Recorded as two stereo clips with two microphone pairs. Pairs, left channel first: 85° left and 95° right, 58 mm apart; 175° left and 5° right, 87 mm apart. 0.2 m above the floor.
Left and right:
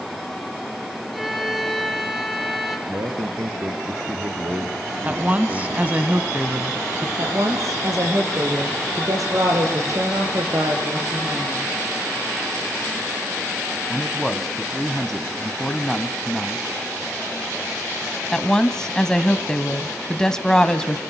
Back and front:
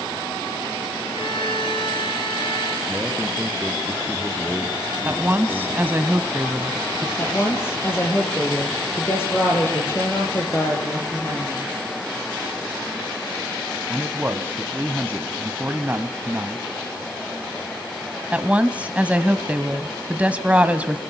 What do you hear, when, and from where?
1.1 s a violin: 175° left, 3.5 m
2.9 s a man speaking: 80° right, 2.5 m
5.0 s a woman speaking: 55° right, 1.3 m
7.2 s a woman speaking: 125° right, 6 m
13.9 s a man speaking: 10° left, 1.0 m
18.3 s a woman speaking: 30° left, 1.2 m